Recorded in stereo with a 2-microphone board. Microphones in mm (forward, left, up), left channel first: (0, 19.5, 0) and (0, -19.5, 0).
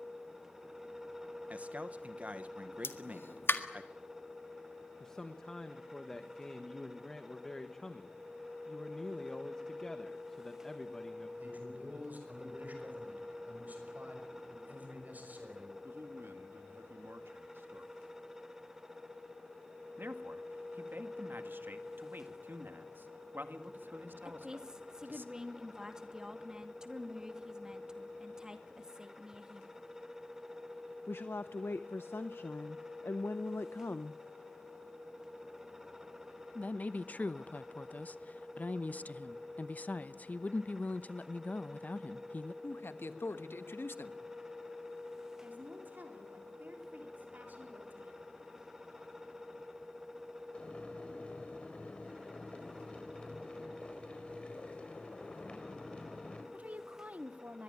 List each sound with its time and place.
1.5 s a man speaking: 40° right (ahead or behind), 1.3 m
2.8 s a pop: 80° left, 1.7 m
5.0 s a man speaking: 15° left (ahead or behind), 1.3 m
11.4 s a man speaking: 50° right (ahead or behind), 6 m
15.8 s a man speaking: 80° right, 1.9 m
20.0 s a man speaking: 65° right (ahead or behind), 1.8 m
24.2 s a woman speaking: 20° right (ahead or behind), 2 m
31.1 s a woman speaking: 85° left, 0.7 m
36.5 s a woman speaking: 45° left (ahead or behind), 0.9 m
42.6 s a man speaking: 80° left, 1.3 m
45.4 s a woman speaking: 50° right (ahead or behind), 4 m
50.5 s boiling: 30° left (ahead or behind), 4.5 m
56.5 s a woman speaking: 40° right (ahead or behind), 1.0 m